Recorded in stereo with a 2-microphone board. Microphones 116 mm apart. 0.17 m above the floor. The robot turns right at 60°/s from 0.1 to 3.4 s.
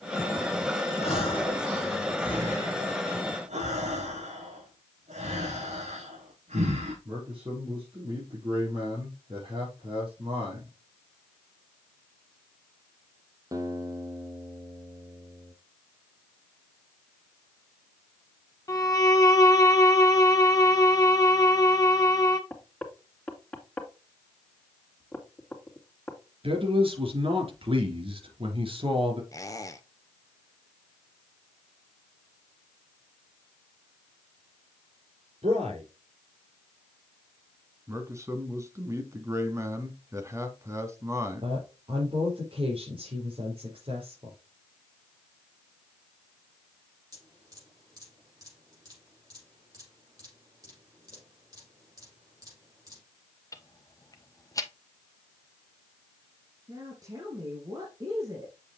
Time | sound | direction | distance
1.0 | a gasp | 65° left (ahead or behind) | 3 m
7.0 | a man speaking | 40° right (ahead or behind) | 5 m
13.5 | a guitar | 30° right (ahead or behind) | 2 m
18.7 | a violin | 30° left (ahead or behind) | 1.3 m
22.5 | knocking | 10° left (ahead or behind) | 2 m
26.4 | a man speaking | 50° right (ahead or behind) | 3 m
29.3 | a squeak | 30° left (ahead or behind) | 0.9 m
35.4 | a man speaking | 70° right (ahead or behind) | 4 m
37.9 | a man speaking | 25° right (ahead or behind) | 1.9 m
41.4 | a woman speaking | 50° right (ahead or behind) | 4.5 m
47.1 | dripping | 30° right (ahead or behind) | 6 m
53.5 | ticking | 30° left (ahead or behind) | 0.8 m
56.7 | a woman speaking | 30° right (ahead or behind) | 2.5 m